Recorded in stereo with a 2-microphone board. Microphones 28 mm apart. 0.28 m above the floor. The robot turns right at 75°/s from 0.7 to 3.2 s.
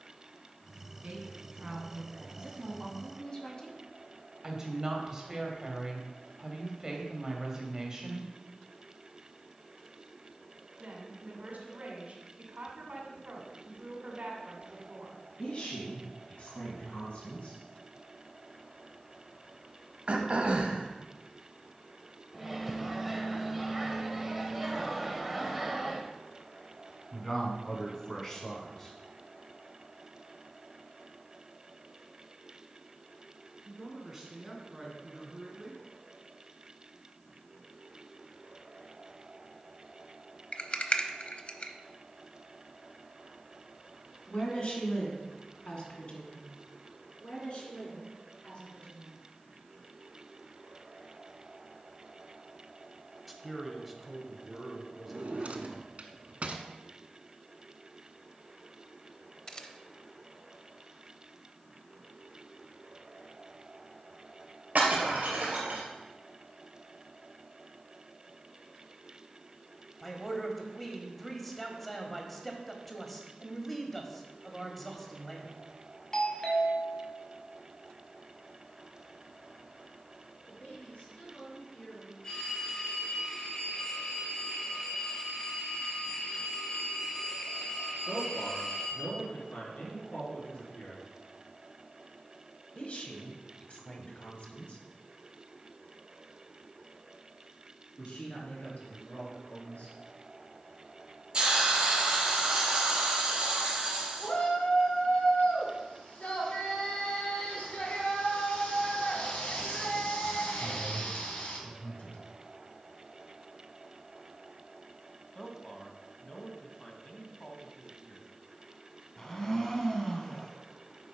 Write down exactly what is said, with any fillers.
I do not despair, Perry. Have you faith in my resignation? Madame uttered fresh sighs. "You don't understand," cried Peter hurriedly. "Where does she live?" asked Virginia. "Where does she live?" asked Virginia. Experience told the word was a By order of the Queen, three stout Zyobites stepped up to us and relieved us of our exhausting labor. The baby is still momentarily. So far, no one can find any fault with his appearance. "Is she?" exclaimed Constance. "Would she not make up to him for all her coldness?" So far, no one could find any fault with his appearance.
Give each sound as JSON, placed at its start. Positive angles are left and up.
{"t": 1.0, "sound": "a woman speaking", "side_deg": -55, "distance_m": 3.0}
{"t": 2.4, "sound": "a woman speaking", "azimuth_deg": -20, "distance_m": 1.8}
{"t": 4.4, "sound": "a woman speaking", "side_deg": -25, "distance_m": 1.6}
{"t": 10.8, "sound": "a woman speaking", "side_deg": -60, "distance_m": 2.0}
{"t": 15.4, "sound": "a woman speaking", "side_deg": 55, "distance_m": 1.8}
{"t": 20.1, "sound": "throat clearing", "side_deg": -50, "distance_m": 1.0}
{"t": 22.3, "sound": "a microwave", "side_deg": -10, "distance_m": 0.8}
{"t": 27.1, "sound": "a man speaking", "side_deg": 15, "distance_m": 2.0}
{"t": 33.6, "sound": "a man speaking", "side_deg": -10, "distance_m": 2.5}
{"t": 40.5, "sound": "a rattle", "side_deg": 45, "distance_m": 0.6}
{"t": 44.3, "sound": "a woman speaking", "side_deg": 50, "distance_m": 2.5}
{"t": 47.2, "sound": "a woman speaking", "side_deg": 40, "distance_m": 3.0}
{"t": 53.3, "sound": "a man speaking", "side_deg": -5, "distance_m": 1.3}
{"t": 55.1, "sound": "a drawer", "side_deg": -55, "distance_m": 0.8}
{"t": 59.5, "sound": "a camera shutter", "side_deg": 25, "distance_m": 0.7}
{"t": 64.8, "sound": "breaking glass", "side_deg": -65, "distance_m": 3.0}
{"t": 70.0, "sound": "a man speaking", "side_deg": 5, "distance_m": 1.5}
{"t": 76.1, "sound": "a doorbell", "side_deg": 30, "distance_m": 2.5}
{"t": 80.5, "sound": "a woman speaking", "side_deg": 65, "distance_m": 3.5}
{"t": 82.2, "sound": "a phone ringing", "side_deg": 15, "distance_m": 3.0}
{"t": 88.1, "sound": "a man speaking", "side_deg": 70, "distance_m": 4.0}
{"t": 92.8, "sound": "a woman speaking", "side_deg": 45, "distance_m": 1.5}
{"t": 98.0, "sound": "a man speaking", "side_deg": 65, "distance_m": 4.5}
{"t": 101.3, "sound": "a hiss", "side_deg": -35, "distance_m": 3.0}
{"t": 104.2, "sound": "a shout", "side_deg": 60, "distance_m": 2.5}
{"t": 110.6, "sound": "a man speaking", "side_deg": 60, "distance_m": 2.5}
{"t": 115.3, "sound": "a man speaking", "side_deg": 40, "distance_m": 1.4}
{"t": 119.2, "sound": "a blender", "side_deg": 20, "distance_m": 1.8}